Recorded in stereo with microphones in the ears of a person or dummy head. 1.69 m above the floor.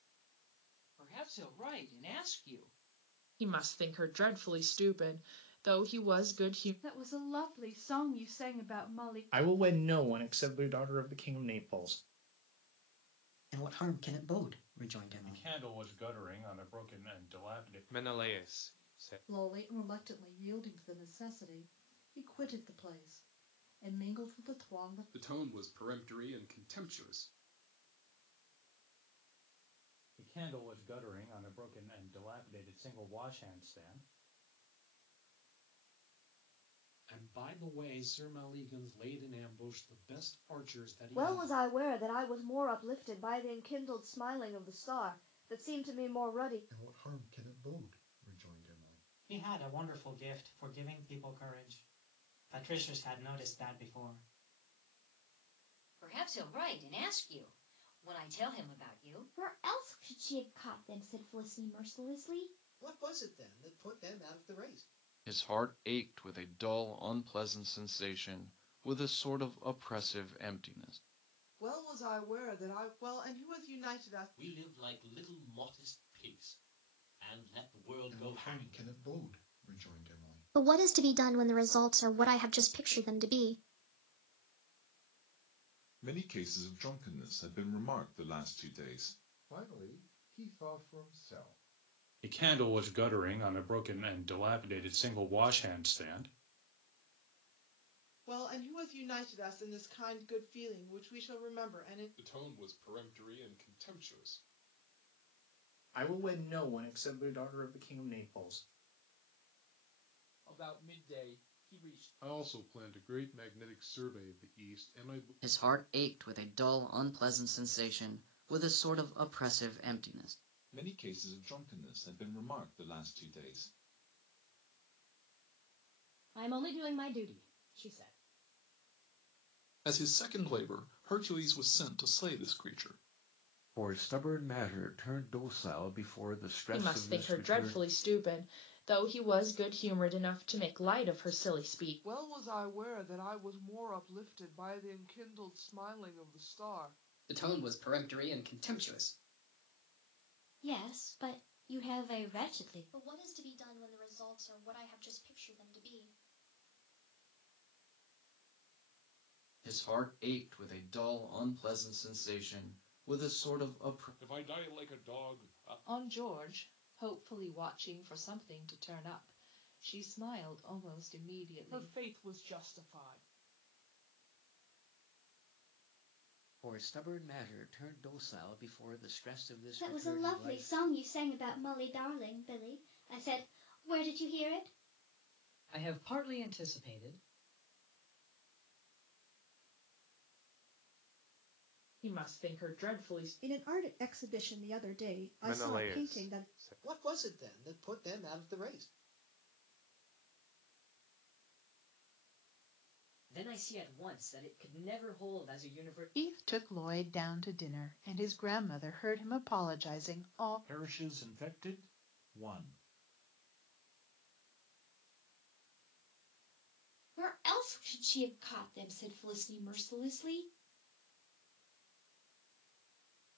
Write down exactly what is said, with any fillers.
Perhaps he'll write and ask you. He must think her dreadfully stupid, though he was good-humoured. That was a lovely song you sang about Molly. I will wed no one except the daughter of the King of Naples. And what harm can it bode? Rejoined Emily. The candle was guttering on a broken and dilapidated... Menelaus said. Slowly and reluctantly yielding to the necessity, he quitted the place, and mingled with the throng that... The tone was peremptory and contemptuous. The candle was guttering on a broken and dilapidated single wash-hand stand. And by the way, Sir Maleagans laid in ambush the best archers that he Well had. was I aware that I was more uplifted by the enkindled smiling of the star, that seemed to me more ruddy. And what harm can it bode? Rejoined Emily. He had a wonderful gift for giving people courage. Patricius had noticed that before. Perhaps he'll write and ask you, when I tell him about you. Where else should she have caught them, said Felicity mercilessly. What was it, then, that put them out of the race? His heart ached with a dull, unpleasant sensation, with a sort of oppressive emptiness. Well was I aware that I... Well, and who hath united us? We live like little modest pigs, and let the world and go hang. Can it bode? Rejoined Emily. But what is to be done when the results are what I have just pictured them to be? Many cases of drunkenness had been remarked the last two days. Finally, he thought for himself. A candle was guttering on a broken and dilapidated single wash-hand stand. Well, and who hath united us in this kind good feeling, which we shall remember, and it... The tone was peremptory and contemptuous. I will wed no one except the daughter of the King of Naples. About midday, he reached... I also planned a great magnetic survey of the East, and I... His heart ached with a dull, unpleasant sensation, with a sort of oppressive emptiness. Many cases of drunkenness had been remarked the last two days. I am only doing my duty, she said. As his second labor, Hercules was sent to slay this creature. For stubborn matter turned docile before the stress of this... He must think her dreadfully stupid, though he was good-humoured enough to make light of her silly speech. Well was I aware that I was more uplifted by the enkindled smiling of the star. The tone was peremptory and contemptuous. Yes, but you have a wretchedly... But what is to be done when the results are what I have just pictured them to be? His heart ached with a dull, unpleasant sensation, with a sort of... If I die like a dog... Uh... On George, hopefully watching for something to turn up, she smiled almost immediately. Her faith was justified. For stubborn matter turned docile before the stress of this... That was a lovely life. Song you sang about Molly Darling, Billy. I said, where did you hear it? I have partly anticipated. He must think her dreadfully... In an art exhibition the other day, I Menelaus. saw a painting that... What was it, then, that put them out of the race? Then I see at once that it could never hold as a universe. He took Lloyd down to dinner, and his grandmother heard him apologizing. All parishes infected, one. Where else should she have caught them, said Felicity mercilessly.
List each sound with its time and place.
1.0 s a woman speaking: 30° left (ahead or behind), 4 m; by 2.7 s 60° left (ahead or behind), 1.8 m
3.4 s a woman speaking: 85° right, 0.7 m
6.8 s a woman speaking: 5° left (ahead or behind), 1.2 m
9.3 s a man speaking: 40° right (ahead or behind), 0.8 m
13.5 s a man speaking: 80° left, 1.6 m
15.3 s a man speaking: 10° right (ahead or behind), 3 m
17.9 s a man speaking: 60° left (ahead or behind), 0.9 m
19.3 s a woman speaking: 45° left (ahead or behind), 2.5 m
25.1 s a man speaking: 60° right (ahead or behind), 1.1 m
30.2 s a man speaking: 15° right (ahead or behind), 1.2 m
37.1 s a man speaking: 65° left (ahead or behind), 2.5 m
41.1 s a woman speaking: 10° left (ahead or behind), 1.0 m
46.7 s a man speaking: 80° right, 1.2 m
49.3 s a man speaking: 60° left (ahead or behind), 4.5 m
56.0 s a woman speaking: 50° left (ahead or behind), 4.5 m
59.4 s a woman speaking: 30° left (ahead or behind), 1.4 m
62.8 s a man speaking: 20° left (ahead or behind), 3.5 m
65.3 s a man speaking: 5° left (ahead or behind), 0.5 m
71.6 s a woman speaking: 40° left (ahead or behind), 2 m
73.0 s a woman speaking: 65° left (ahead or behind), 1.9 m
74.4 s a man speaking: 55° left (ahead or behind), 5 m
78.1 s a man speaking: 65° left (ahead or behind), 3 m
80.5 s a woman speaking: 60° right (ahead or behind), 0.5 m
86.0 s a man speaking: 45° left (ahead or behind), 1.4 m
89.5 s a man speaking: 45° left (ahead or behind), 2 m
92.2 s a man speaking: 60° right (ahead or behind), 1.1 m
98.3 s a woman speaking: 45° left (ahead or behind), 2.5 m
102.2 s a man speaking: 60° left (ahead or behind), 4.5 m
106.0 s a man speaking: 40° left (ahead or behind), 2.5 m
110.5 s a man speaking: 30° left (ahead or behind), 1.7 m
112.2 s a man speaking: centre (ahead or behind), 0.9 m
115.4 s a man speaking: 80° right, 0.6 m
120.7 s a man speaking: 15° left (ahead or behind), 2.0 m
126.3 s a woman speaking: 25° right (ahead or behind), 1.1 m
129.8 s a man speaking: 30° left (ahead or behind), 1.3 m
133.8 s a man speaking: 15° left (ahead or behind), 1.1 m
136.7 s a woman speaking: 30° left (ahead or behind), 1.0 m
142.0 s a woman speaking: 5° right (ahead or behind), 1.3 m
147.3 s a man speaking: 70° left (ahead or behind), 2.5 m
150.6 s a woman speaking: 25° left (ahead or behind), 1.4 m
152.9 s a woman speaking: 75° left (ahead or behind), 4 m
159.7 s a man speaking: 60° left (ahead or behind), 2.5 m
164.2 s a man speaking: 40° left (ahead or behind), 2 m
165.9 s a woman speaking: 25° left (ahead or behind), 2.5 m
171.7 s a woman speaking: 30° right (ahead or behind), 1.0 m
176.6 s a man speaking: 65° left (ahead or behind), 1.4 m
179.8 s a woman speaking: 35° left (ahead or behind), 1.7 m
185.7 s a man speaking: 10° left (ahead or behind), 3 m
192.0 s a woman speaking: 35° left (ahead or behind), 1.6 m
193.4 s a woman speaking: 45° right (ahead or behind), 0.6 m
195.4 s a man speaking: 15° right (ahead or behind), 0.7 m
196.8 s a man speaking: 25° right (ahead or behind), 1.9 m
203.3 s a man speaking: 35° left (ahead or behind), 2.5 m
206.2 s a woman speaking: 15° left (ahead or behind), 0.7 m
210.7 s a man speaking: 15° right (ahead or behind), 1.1 m
217.2 s a woman speaking: 60° left (ahead or behind), 3 m